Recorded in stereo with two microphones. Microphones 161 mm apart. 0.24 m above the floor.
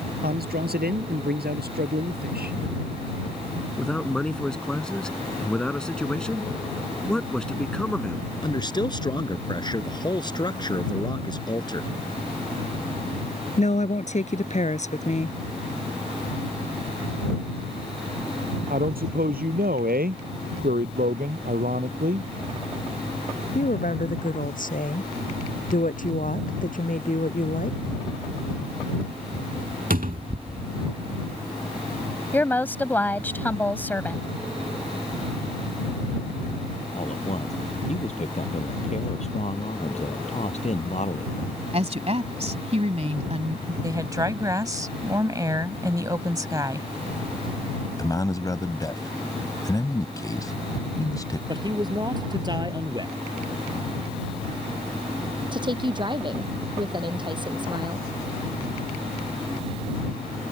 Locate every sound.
0.2 s a man speaking: 75° right (ahead or behind)
3.8 s a man speaking: 5° left (ahead or behind)
8.4 s a man speaking: 25° left (ahead or behind)
13.6 s a woman speaking: 45° left (ahead or behind)
18.7 s a man speaking: 65° right (ahead or behind)
23.6 s a woman speaking: 55° left (ahead or behind)
29.9 s a cupboard door: 60° right (ahead or behind)
32.3 s a woman speaking: 10° left (ahead or behind)
37.0 s a man speaking: 45° left (ahead or behind)
41.7 s a woman speaking: 40° right (ahead or behind)
43.8 s a woman speaking: 20° right (ahead or behind)
48.0 s a man speaking: 25° left (ahead or behind)
51.5 s a man speaking: 25° right (ahead or behind)
55.5 s a woman speaking: 30° right (ahead or behind)